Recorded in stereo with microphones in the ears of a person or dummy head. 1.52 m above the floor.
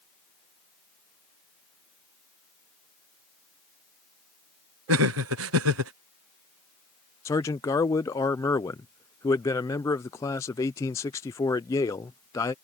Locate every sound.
4.9 s laughter: 70° right (ahead or behind)
7.2 s a man speaking: 15° left (ahead or behind)